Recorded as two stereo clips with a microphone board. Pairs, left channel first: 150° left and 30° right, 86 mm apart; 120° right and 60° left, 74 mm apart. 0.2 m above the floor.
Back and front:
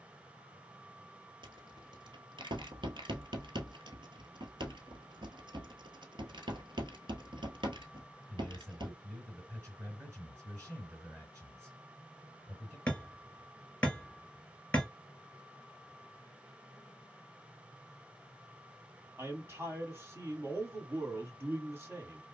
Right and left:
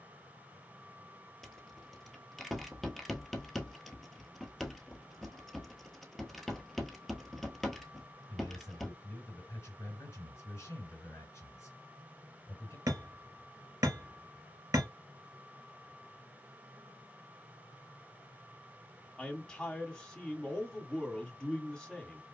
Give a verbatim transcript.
Leaders have appealed to the Petrograd regiments were ashamed of their actions. I am tired of seeing all the world doing the same.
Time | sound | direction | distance
1.4 | a rattle | 35° right | 0.9 m
8.3 | a man speaking | 80° right | 3 m
12.9 | hammering | 75° left | 1.8 m
19.2 | a man speaking | 50° right | 1.4 m